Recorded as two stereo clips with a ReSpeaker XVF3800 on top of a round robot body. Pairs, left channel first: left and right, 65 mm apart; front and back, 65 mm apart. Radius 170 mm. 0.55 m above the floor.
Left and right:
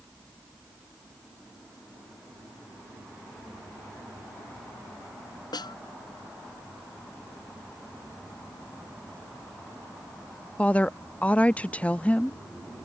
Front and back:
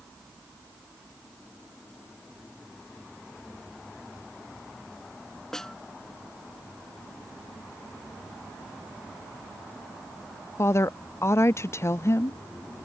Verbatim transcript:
Father, ought I to tell him?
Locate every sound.
5.5 s a snare drum: 80° left
10.6 s a woman speaking: 25° left